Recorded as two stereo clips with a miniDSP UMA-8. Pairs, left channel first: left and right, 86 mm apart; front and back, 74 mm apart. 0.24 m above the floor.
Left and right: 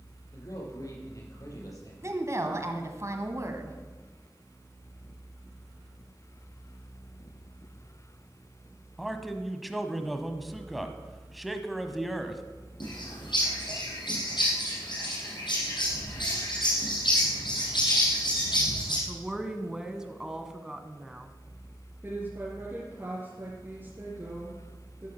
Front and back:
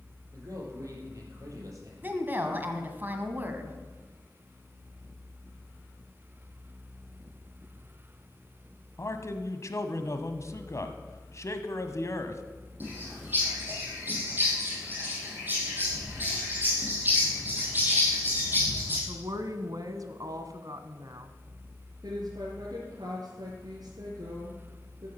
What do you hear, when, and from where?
0.3 s a man speaking: 140° left, 6 m
2.0 s a woman speaking: 130° right, 1.7 m
9.0 s a man speaking: straight ahead, 1.3 m
12.8 s a bird: 115° left, 6.5 m
19.1 s a woman speaking: 170° right, 1.5 m
22.0 s a woman speaking: 155° right, 3.5 m